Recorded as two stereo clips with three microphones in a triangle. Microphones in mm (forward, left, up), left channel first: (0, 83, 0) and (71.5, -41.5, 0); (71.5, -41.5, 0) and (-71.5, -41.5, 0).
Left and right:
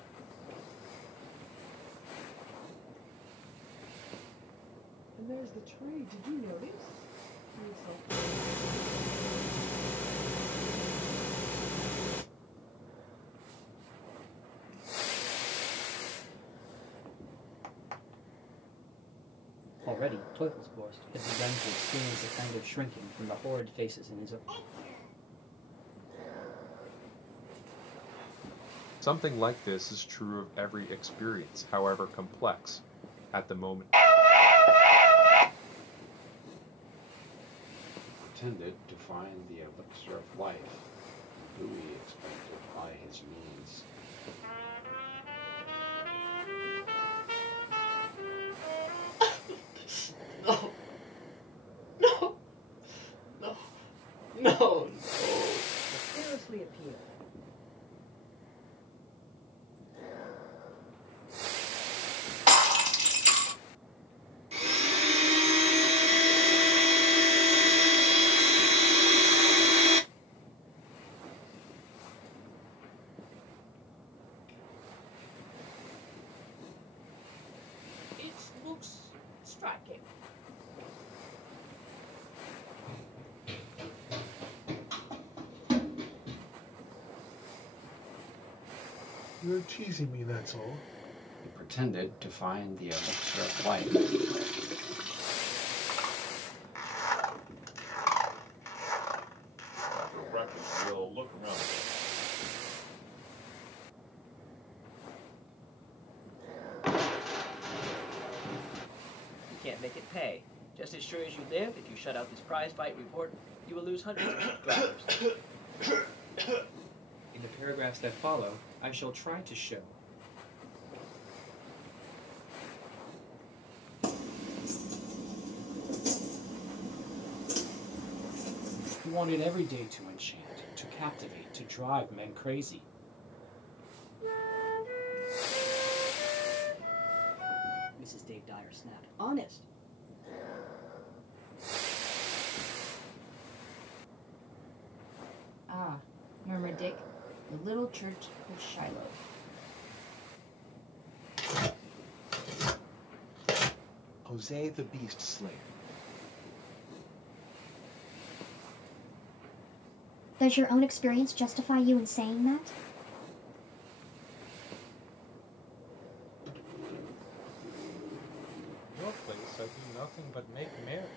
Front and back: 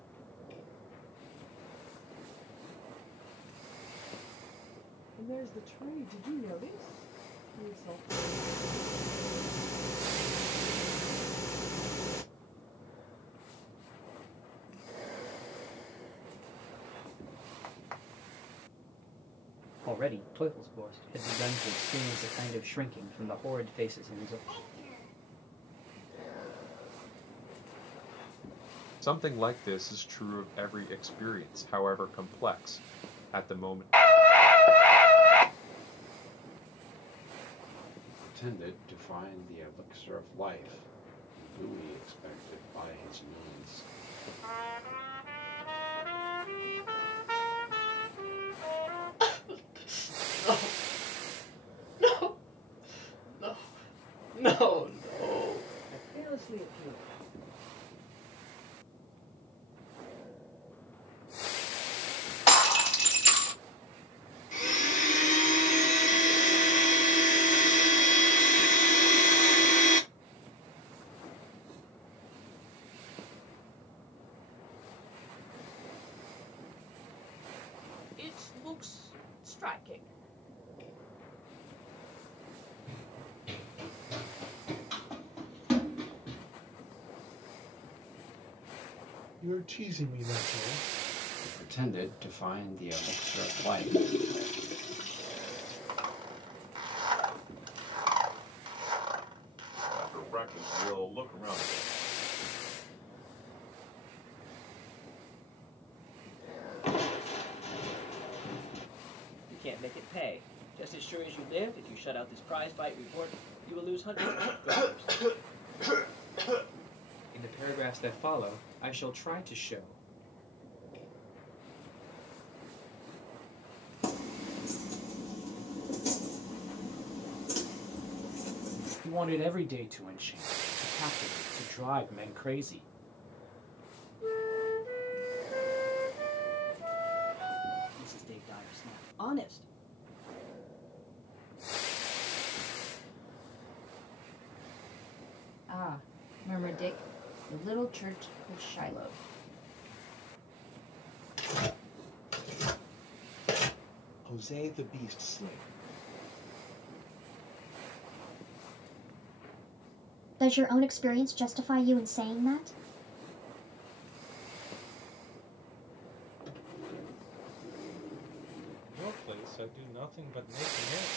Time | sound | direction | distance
5.2 | a woman speaking | 40° right | 0.8 m
8.1 | a hiss | 50° left | 0.6 m
17.6 | a crack | 80° right | 1.0 m
19.9 | a man speaking | 105° right | 1.0 m
24.5 | a child speaking | 35° right | 1.9 m
29.0 | a man speaking | 60° left | 0.6 m
33.9 | a scream | 80° right | 0.9 m
38.1 | a man speaking | 20° right | 1.3 m
44.4 | a trumpet | 70° right | 1.5 m
49.2 | crying | 30° right | 2.0 m
55.9 | a man speaking | 30° left | 1.0 m
62.5 | breaking glass | 40° right | 2 m
64.5 | a blender | 20° right | 0.8 m
78.2 | a woman speaking | 95° right | 1.1 m
82.9 | running footsteps | 120° left | 1.6 m
89.4 | a man speaking | 175° right | 0.6 m
91.4 | a man speaking | 25° left | 1.4 m
92.9 | a toilet flushing | 25° left | 0.6 m
95.9 | a zipper | 175° left | 0.7 m
99.9 | a man speaking | 70° right | 1.7 m
106.8 | crushing | 30° left | 0.5 m
109.5 | a man speaking | 35° left | 1.0 m
114.2 | a cough | 55° right | 1.6 m
117.3 | a man speaking | 30° right | 1.0 m
124.0 | keys jangling | 35° right | 1.3 m
129.0 | a man speaking | 105° right | 0.9 m
134.2 | a flute | 60° right | 1.7 m
138.0 | a man speaking | 45° right | 1.4 m
145.7 | a woman speaking | 30° right | 2 m
151.4 | tearing paper | 30° left | 1.3 m
154.2 | a man speaking | 25° left | 0.7 m
160.4 | a woman speaking | 130° left | 0.6 m
166.4 | a sliding door | 50° right | 1.8 m
168.8 | a man speaking | straight behind | 0.7 m